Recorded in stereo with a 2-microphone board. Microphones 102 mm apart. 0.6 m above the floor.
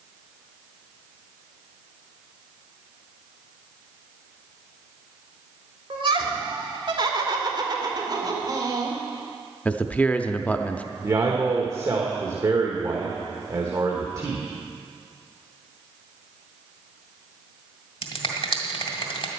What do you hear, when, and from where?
5.9 s laughter: 55° right (ahead or behind), 1.9 m; by 9.0 s 40° right (ahead or behind), 3 m
9.7 s a man speaking: 15° left (ahead or behind), 0.7 m
11.0 s a man speaking: 35° right (ahead or behind), 1.3 m
18.0 s a finger snap: 65° left (ahead or behind), 1.9 m